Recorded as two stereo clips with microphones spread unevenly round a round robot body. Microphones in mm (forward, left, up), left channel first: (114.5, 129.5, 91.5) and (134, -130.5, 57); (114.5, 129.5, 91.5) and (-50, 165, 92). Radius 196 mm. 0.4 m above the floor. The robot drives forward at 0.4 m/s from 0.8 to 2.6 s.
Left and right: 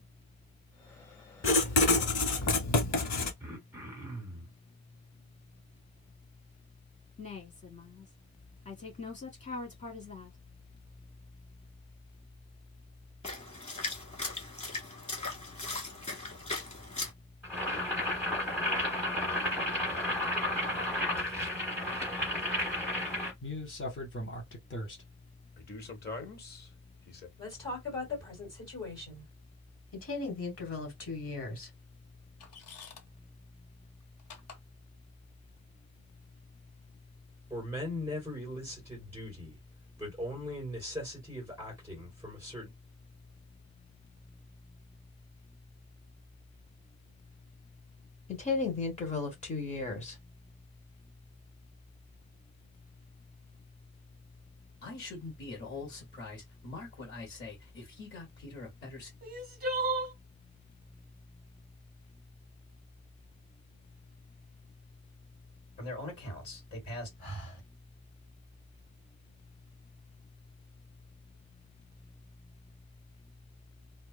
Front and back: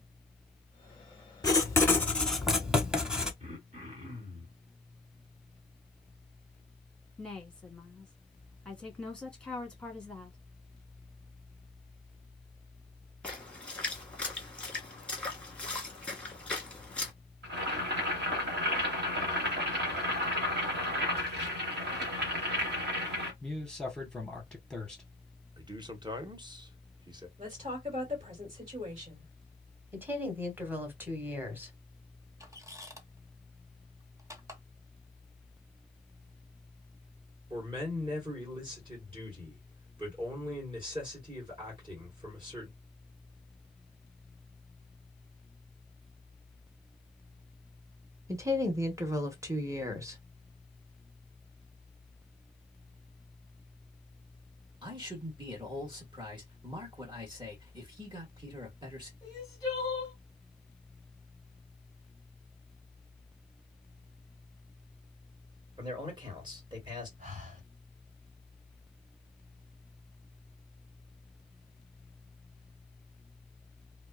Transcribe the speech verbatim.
Nay, said Miles. I take no such coward's part as that. Muse suffered from Arctic thirst. I do sometimes, he said. Let's talk about the present situation. Maintaining the interval of two years. For men never elicited duty, but only a necessity of acting from a certain... Maintaining the interval of two years. I shouldn't be at all surprised. Mark what I say. If he got Peter a better... Please don't! From their own accounts, they passed...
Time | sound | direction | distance
1.4 | writing | 55° left | 1.1 m
3.4 | throat clearing | 160° right | 1.2 m
7.2 | a woman speaking | 65° left | 1.4 m
13.2 | a splash | 60° left | 1.5 m
17.4 | boiling | 175° right | 0.8 m
23.4 | a man speaking | 70° left | 1.7 m
25.6 | a man speaking | 125° left | 0.9 m
27.4 | a woman speaking | 130° left | 1.8 m
29.9 | a woman speaking | 95° left | 1.5 m
32.4 | a squeak | 95° left | 1.0 m
37.5 | a man speaking | 150° right | 1.8 m
48.3 | a woman speaking | 130° left | 0.9 m
54.8 | a man speaking | 125° left | 1.2 m
59.2 | crying | 70° right | 0.8 m
65.8 | a man speaking | 125° left | 1.8 m
67.2 | breathing | 135° left | 2.0 m